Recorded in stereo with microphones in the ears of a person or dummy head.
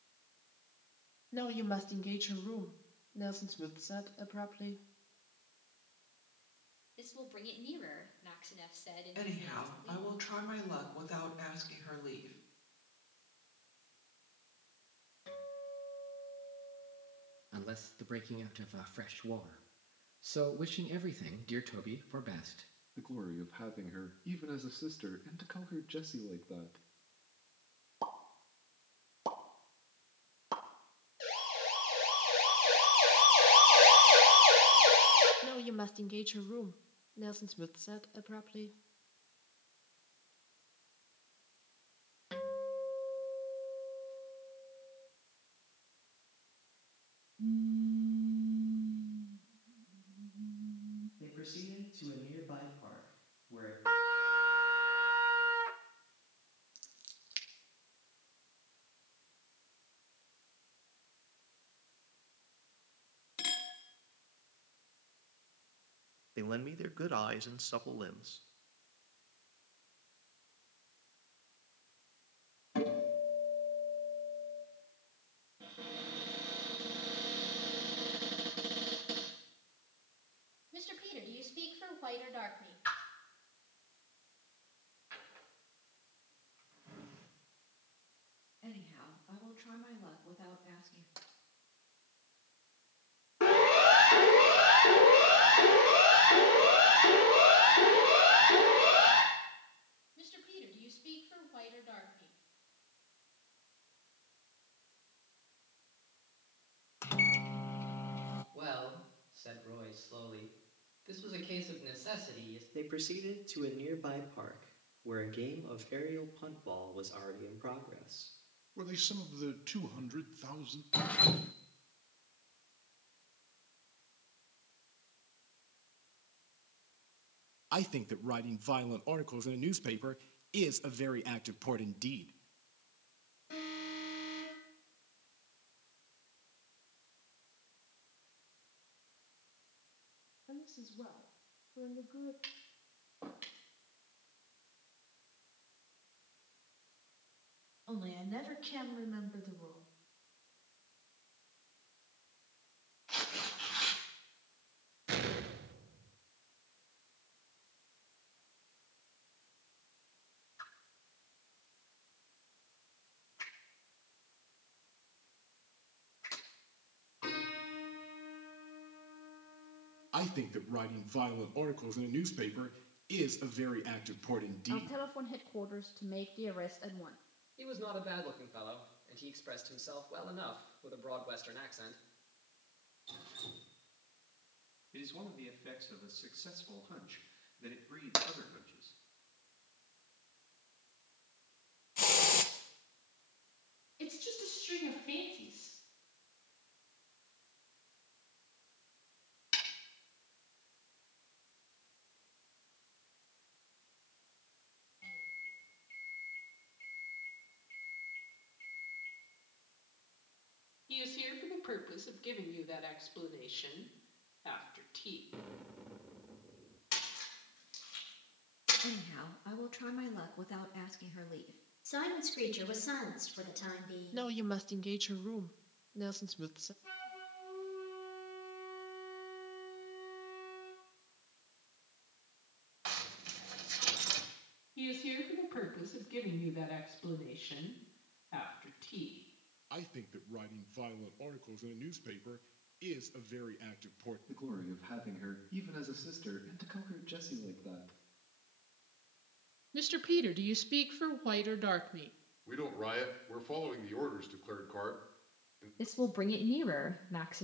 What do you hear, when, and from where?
1.3 s a woman speaking: 15° left (ahead or behind), 1.5 m
7.0 s a woman speaking: 40° left (ahead or behind), 2.5 m
9.2 s a woman speaking: 85° left, 4.5 m
15.3 s a guitar: 70° left (ahead or behind), 2 m
17.5 s a man speaking: 65° right (ahead or behind), 1.0 m
23.0 s a man speaking: 5° right (ahead or behind), 1.1 m
28.0 s a pop: 20° right (ahead or behind), 1.8 m
31.2 s a siren: 55° left (ahead or behind), 6 m
35.4 s a woman speaking: 5° left (ahead or behind), 0.6 m
42.3 s a guitar: 5° left (ahead or behind), 0.7 m
47.4 s a pop: 55° right (ahead or behind), 0.6 m
51.2 s a man speaking: 55° left (ahead or behind), 7 m
53.9 s a trumpet: 15° right (ahead or behind), 0.9 m
56.8 s scissors: 10° right (ahead or behind), 1.1 m
63.4 s a clink: 55° left (ahead or behind), 2 m
66.4 s a man speaking: 65° right (ahead or behind), 0.6 m
72.8 s a guitar: 85° left, 7 m
75.6 s a cupboard door: 20° right (ahead or behind), 7 m
80.7 s a woman speaking: 10° right (ahead or behind), 5.5 m
82.8 s a whoosh: 15° left (ahead or behind), 3.5 m
85.1 s a drawer: 15° right (ahead or behind), 5 m
88.6 s a woman speaking: 20° left (ahead or behind), 5.5 m
91.2 s tapping: 25° right (ahead or behind), 1.7 m
93.4 s a siren: 75° left (ahead or behind), 4.5 m; by 99.2 s 70° left (ahead or behind), 12 m
100.2 s a woman speaking: 50° left (ahead or behind), 5.5 m
107.0 s a microwave: 15° left (ahead or behind), 0.5 m
108.5 s a man speaking: 45° right (ahead or behind), 4 m
112.7 s a man speaking: 70° right (ahead or behind), 2.5 m
118.8 s a man speaking: 40° right (ahead or behind), 1.6 m
120.9 s dripping: 5° left (ahead or behind), 0.6 m
127.7 s a man speaking: 85° right, 0.6 m
133.5 s an alarm: 60° left (ahead or behind), 9 m
140.5 s a woman speaking: 55° left (ahead or behind), 1.9 m
142.4 s tapping: 5° right (ahead or behind), 3.5 m
147.9 s a woman speaking: 5° right (ahead or behind), 8.5 m
153.1 s tearing paper: 5° left (ahead or behind), 5 m
155.1 s an explosion: 50° right (ahead or behind), 0.5 m
160.6 s a whoosh: 15° left (ahead or behind), 1.3 m
167.2 s a piano: 80° left, 5 m
170.1 s a man speaking: 70° right (ahead or behind), 1.8 m
174.7 s a woman speaking: 20° left (ahead or behind), 0.9 m
177.6 s a man speaking: 15° right (ahead or behind), 3 m
183.1 s dripping: 25° right (ahead or behind), 2.5 m
184.9 s a man speaking: 10° right (ahead or behind), 8.5 m
188.2 s tapping: 5° right (ahead or behind), 0.7 m
192.0 s a hiss: 40° left (ahead or behind), 0.8 m
194.0 s a woman speaking: 50° left (ahead or behind), 6.5 m
199.5 s a snare drum: 80° left, 3.5 m
205.0 s a microwave: 20° left (ahead or behind), 5 m
210.9 s a woman speaking: 30° left (ahead or behind), 3.5 m
215.3 s an explosion: centre (ahead or behind), 1.4 m
216.9 s a splash: 70° left (ahead or behind), 5.5 m
218.8 s a woman speaking: 70° left (ahead or behind), 1.5 m
221.8 s a woman speaking: 80° left, 3 m
224.1 s a woman speaking: centre (ahead or behind), 0.7 m
226.8 s a flute: 20° left (ahead or behind), 6 m
232.8 s a zipper: 75° right (ahead or behind), 3 m
234.8 s a woman speaking: 65° left (ahead or behind), 2.5 m
239.7 s a man speaking: 45° right (ahead or behind), 0.8 m
244.3 s a man speaking: 10° right (ahead or behind), 8.5 m
249.7 s a woman speaking: 50° right (ahead or behind), 0.9 m
252.5 s a man speaking: 5° left (ahead or behind), 3 m
255.8 s a woman speaking: 15° left (ahead or behind), 0.8 m